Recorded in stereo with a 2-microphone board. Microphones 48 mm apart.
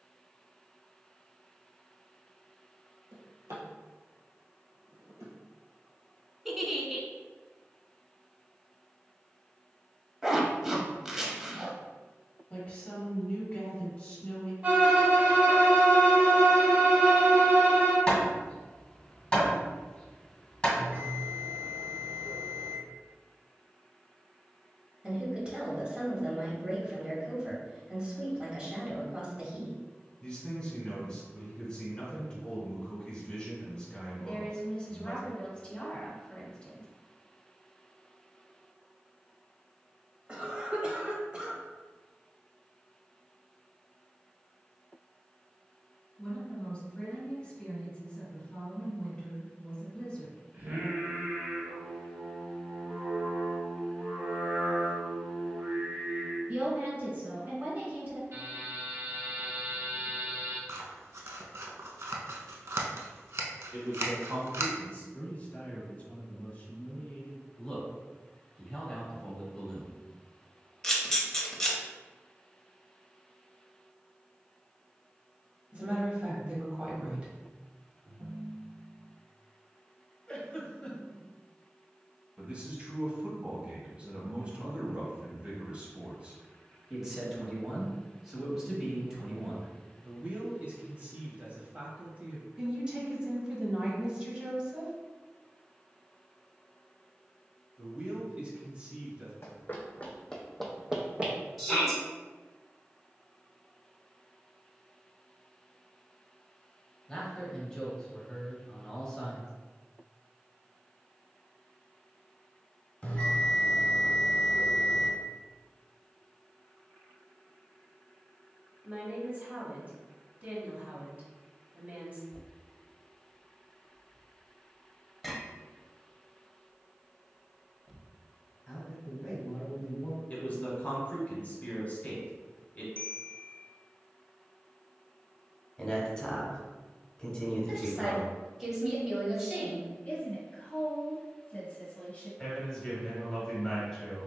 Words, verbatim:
Like some new gathered snowy. And who could tell but some of them might break from their covert and sweep like a shadow across the heath? These things he noticed, but he could see nothing to hold Mukoki's vision in the sky above. There's Missus Ravensbryl's tiara, for instance. One of the most thrilling experiences of the following winter was a blizzard. The old man did so, and when they came to the... It was uh, concrete. Its early styrofoam is one of the most humiliating... Look. He held out the folded balloon. As a matter of fact, they were quite right. But this is true of football games and of most other rough and vigorous sports. He'd said twenty-one, so it was to be twenty-one. The will is conceived as a faculty of... Can you take us in for the night, Mister Joseph? The will is conceived as... Shit! Laughter and jokes were heard on all sides. My name is Howitt, Daniel Howitt, a man's... Out at the Wegmar will be more... It was the Konkrookan Spear of State. It... And at the top, continued the treat roll. Gives me a feeling of shame. Isn't it cold? Said Cicely. Heaven has given him a lovely night chill.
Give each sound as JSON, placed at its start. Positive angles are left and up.
{"t": 3.1, "sound": "a drawer", "side_deg": -80, "distance_m": 1.4}
{"t": 6.5, "sound": "a giggle", "side_deg": -5, "distance_m": 0.6}
{"t": 10.2, "sound": "a zipper", "side_deg": -10, "distance_m": 0.7}
{"t": 12.5, "sound": "a woman speaking", "side_deg": 30, "distance_m": 1.4}
{"t": 14.6, "sound": "a violin", "side_deg": -35, "distance_m": 1.4}
{"t": 18.1, "sound": "hammering", "side_deg": 20, "distance_m": 1.8}
{"t": 20.8, "sound": "a bell", "side_deg": -60, "distance_m": 1.3}
{"t": 25.0, "sound": "a woman speaking", "side_deg": -20, "distance_m": 1.4}
{"t": 30.2, "sound": "a man speaking", "side_deg": 20, "distance_m": 1.9}
{"t": 34.2, "sound": "a woman speaking", "side_deg": 20, "distance_m": 1.0}
{"t": 40.3, "sound": "a cough", "side_deg": -20, "distance_m": 1.0}
{"t": 46.2, "sound": "a woman speaking", "side_deg": 30, "distance_m": 1.6}
{"t": 50.5, "sound": "singing", "side_deg": -35, "distance_m": 1.6}
{"t": 56.5, "sound": "a woman speaking", "side_deg": -40, "distance_m": 1.9}
{"t": 58.3, "sound": "a buzzer", "side_deg": -75, "distance_m": 1.8}
{"t": 60.7, "sound": "scissors", "side_deg": -75, "distance_m": 0.6}
{"t": 63.7, "sound": "a man speaking", "side_deg": -55, "distance_m": 1.9}
{"t": 65.1, "sound": "a man speaking", "side_deg": 35, "distance_m": 1.2}
{"t": 67.6, "sound": "a man speaking", "side_deg": 20, "distance_m": 1.1}
{"t": 70.8, "sound": "a camera shutter", "side_deg": 10, "distance_m": 0.8}
{"t": 75.7, "sound": "a woman speaking", "side_deg": -25, "distance_m": 1.4}
{"t": 78.0, "sound": "a ringtone", "side_deg": -70, "distance_m": 1.4}
{"t": 80.3, "sound": "a giggle", "side_deg": 20, "distance_m": 1.6}
{"t": 82.4, "sound": "a man speaking", "side_deg": -25, "distance_m": 1.3}
{"t": 86.9, "sound": "a man speaking", "side_deg": -10, "distance_m": 1.3}
{"t": 90.0, "sound": "a man speaking", "side_deg": -30, "distance_m": 1.1}
{"t": 92.6, "sound": "a woman speaking", "side_deg": -20, "distance_m": 1.3}
{"t": 97.8, "sound": "a man speaking", "side_deg": -25, "distance_m": 1.3}
{"t": 99.4, "sound": "running footsteps", "side_deg": 50, "distance_m": 1.0}
{"t": 101.6, "sound": "a shout", "side_deg": 0, "distance_m": 1.6}
{"t": 107.1, "sound": "a man speaking", "side_deg": 15, "distance_m": 1.3}
{"t": 113.0, "sound": "a bell", "side_deg": 30, "distance_m": 1.4}
{"t": 118.8, "sound": "a woman speaking", "side_deg": -35, "distance_m": 1.2}
{"t": 122.3, "sound": "knocking", "side_deg": 0, "distance_m": 0.6}
{"t": 128.7, "sound": "a man speaking", "side_deg": 5, "distance_m": 1.9}
{"t": 130.3, "sound": "a man speaking", "side_deg": 35, "distance_m": 1.4}
{"t": 133.0, "sound": "a bell", "side_deg": 30, "distance_m": 0.6}
{"t": 135.8, "sound": "a man speaking", "side_deg": 20, "distance_m": 1.2}
{"t": 137.7, "sound": "a woman speaking", "side_deg": -10, "distance_m": 1.4}
{"t": 140.1, "sound": "a woman speaking", "side_deg": 35, "distance_m": 1.3}
{"t": 142.4, "sound": "a man speaking", "side_deg": 10, "distance_m": 1.5}